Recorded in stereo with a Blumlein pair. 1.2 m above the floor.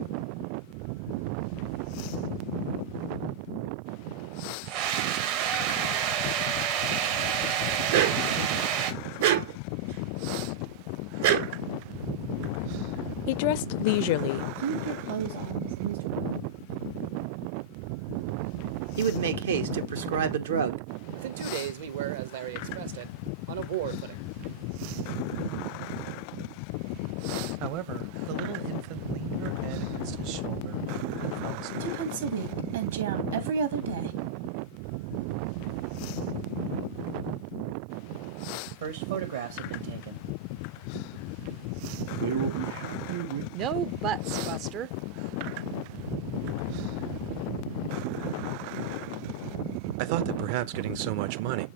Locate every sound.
4.7 s a scream: 40° right, 1.0 m
7.9 s a dog barking: 55° right, 2 m
13.3 s a woman speaking: 50° left, 0.6 m
14.6 s a woman speaking: 60° right, 1.9 m
19.0 s a man speaking: 65° right, 1.1 m
21.1 s a man speaking: 60° right, 1.2 m
27.6 s a man speaking: 45° right, 1.1 m
31.8 s a woman speaking: 65° right, 2.5 m
38.7 s a man speaking: 60° right, 1.7 m
42.1 s a man speaking: 60° right, 2 m
43.5 s a woman speaking: 35° right, 0.6 m
50.0 s a man speaking: 45° right, 0.8 m